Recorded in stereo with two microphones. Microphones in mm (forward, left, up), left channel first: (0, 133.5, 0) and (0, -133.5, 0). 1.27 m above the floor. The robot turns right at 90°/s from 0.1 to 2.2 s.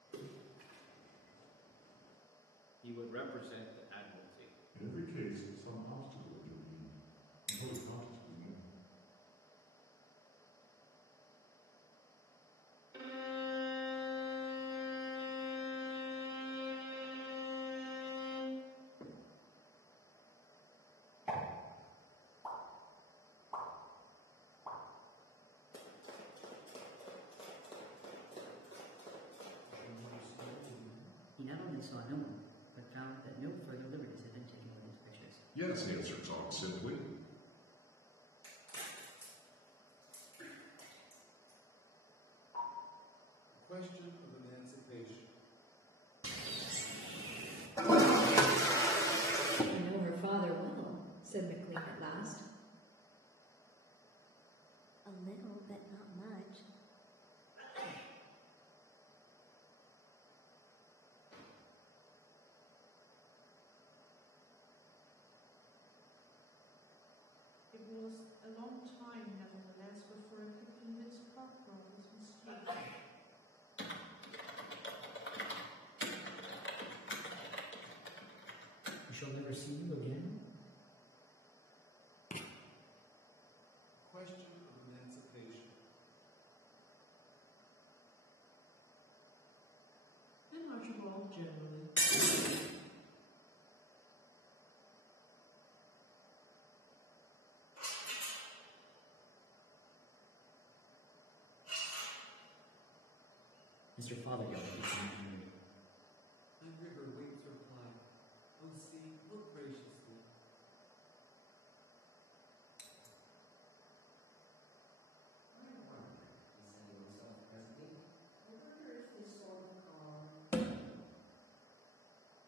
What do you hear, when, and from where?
0.1 s a splash: 60° right (ahead or behind), 1.5 m; by 0.8 s 15° right (ahead or behind), 1.5 m
2.8 s a man speaking: 55° left (ahead or behind), 1.0 m
4.7 s a man speaking: 65° left (ahead or behind), 2.5 m
7.5 s scissors: 40° left (ahead or behind), 1.1 m
12.9 s a violin: 15° right (ahead or behind), 1.0 m
19.0 s a crack: 15° left (ahead or behind), 0.9 m
21.3 s a pop: 5° right (ahead or behind), 2.5 m
25.7 s running footsteps: 15° left (ahead or behind), 1.5 m; by 30.7 s 25° left (ahead or behind), 4.5 m
29.7 s a man speaking: 45° left (ahead or behind), 2 m
31.4 s a man speaking: 50° right (ahead or behind), 0.9 m
35.5 s a man speaking: 60° left (ahead or behind), 1.0 m
38.4 s a crack: 20° left (ahead or behind), 3 m
43.5 s a man speaking: 50° left (ahead or behind), 2.5 m
46.2 s a bird: 50° right (ahead or behind), 0.8 m
47.8 s a toilet flushing: 10° left (ahead or behind), 0.8 m
49.7 s a woman speaking: 30° right (ahead or behind), 0.7 m
51.8 s a clap: 5° left (ahead or behind), 0.8 m
55.0 s a woman speaking: 5° left (ahead or behind), 0.7 m
57.6 s a sneeze: 55° right (ahead or behind), 2.5 m
61.3 s a drawer: 40° left (ahead or behind), 2 m
67.7 s a woman speaking: 5° right (ahead or behind), 2 m
72.5 s a sneeze: 80° left, 1.4 m
73.8 s typing on a keyboard: 45° left (ahead or behind), 0.7 m
79.1 s a man speaking: 45° left (ahead or behind), 1.1 m
82.3 s writing: 30° left (ahead or behind), 0.5 m
84.0 s a man speaking: 10° left (ahead or behind), 1.4 m
90.5 s a woman speaking: 70° left (ahead or behind), 1.4 m
92.0 s breaking glass: 45° left (ahead or behind), 1.3 m
97.8 s a rattle: 60° left (ahead or behind), 1.8 m
104.0 s a man speaking: 50° left (ahead or behind), 0.9 m
106.6 s a man speaking: 75° left (ahead or behind), 2 m
112.8 s scissors: 35° left (ahead or behind), 0.8 m
115.5 s a man speaking: 45° left (ahead or behind), 3 m
120.5 s a thud: 10° left (ahead or behind), 0.7 m